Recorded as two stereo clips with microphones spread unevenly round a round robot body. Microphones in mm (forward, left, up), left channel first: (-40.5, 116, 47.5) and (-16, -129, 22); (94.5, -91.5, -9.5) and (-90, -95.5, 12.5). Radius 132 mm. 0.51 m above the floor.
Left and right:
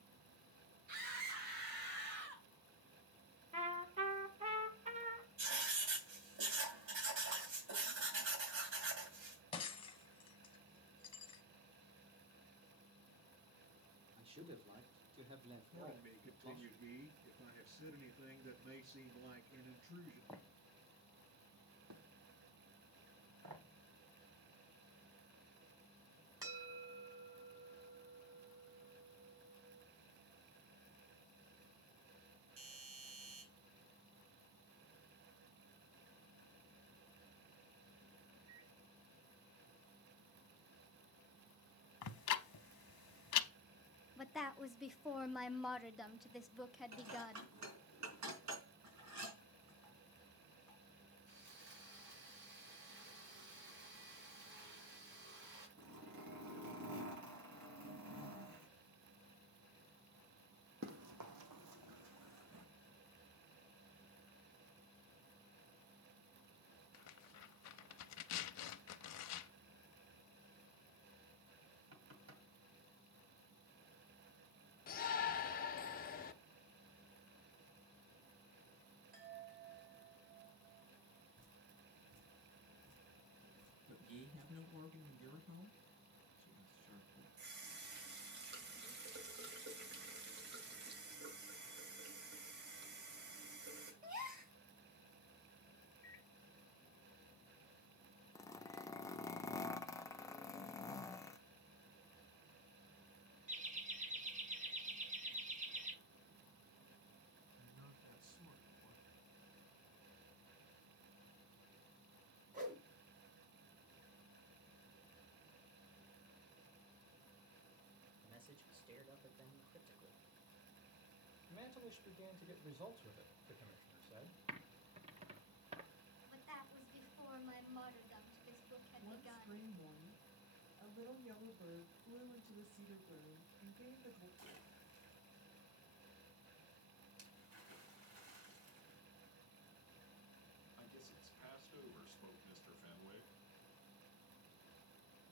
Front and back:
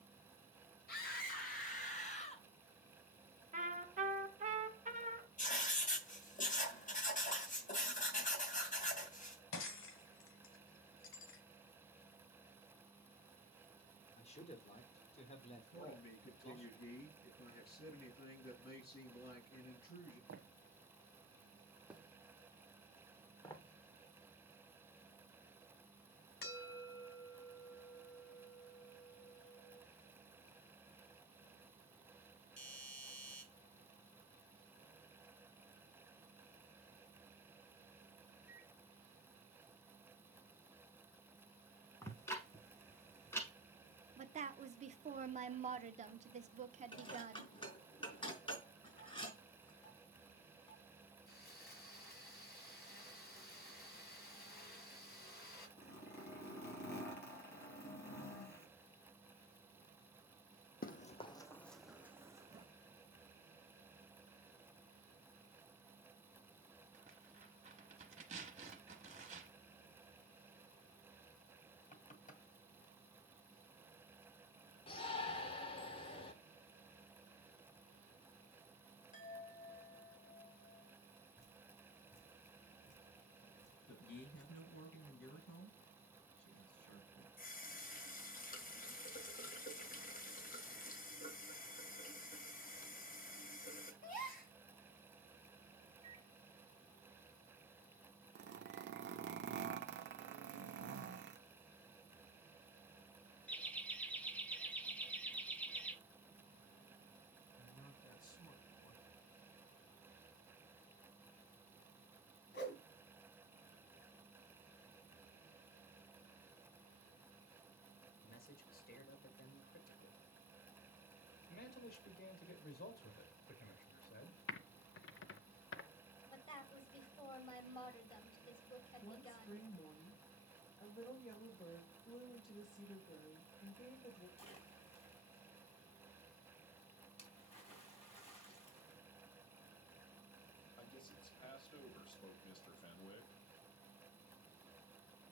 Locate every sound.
0.9 s a scream: 30° right, 3.5 m; by 2.5 s 50° right, 2.5 m
3.5 s a trumpet: 135° right, 1.7 m
5.4 s writing: 45° right, 3 m
9.5 s breaking glass: 25° left, 1.1 m
14.2 s a man speaking: 30° right, 1.4 m
15.7 s a man speaking: 30° right, 6 m
20.3 s footsteps: straight behind, 1.3 m; by 23.6 s 70° right, 2.5 m
26.4 s a bell: 10° right, 2 m
32.6 s a doorbell: 80° right, 2.5 m
38.5 s a microwave: 40° right, 5.5 m
42.0 s ticking: 85° left, 0.7 m
44.2 s a woman speaking: 165° right, 0.9 m
46.9 s dishes clattering: 60° right, 4 m
51.3 s sawing: 35° right, 5 m
55.8 s a zipper: 30° right, 5 m
60.8 s running footsteps: 40° right, 1.0 m; by 62.7 s 115° right, 1.9 m
66.9 s tearing paper: 120° left, 0.7 m
71.9 s knocking: 45° right, 1.9 m
74.9 s a shout: 45° left, 0.9 m
79.1 s a chime: 35° right, 2.5 m
81.4 s dripping: 50° right, 4 m
83.9 s a man speaking: 25° right, 4.5 m
87.4 s a running tap: 35° right, 1.9 m
94.0 s a gasp: 30° right, 3 m
96.0 s a microwave: 115° left, 0.8 m
98.3 s a zipper: 175° left, 0.6 m
103.5 s laughter: 65° right, 1.5 m
107.6 s a man speaking: 65° right, 3.5 m
112.5 s a whoosh: 25° right, 2.5 m
118.2 s a man speaking: 20° right, 2 m
121.5 s a man speaking: 15° right, 1.9 m
124.5 s typing on a keyboard: 15° right, 0.7 m
126.3 s a woman speaking: 60° right, 3 m
129.0 s a woman speaking: 55° right, 2.5 m
134.4 s a splash: 55° right, 3.5 m
140.8 s a man speaking: 60° right, 2.5 m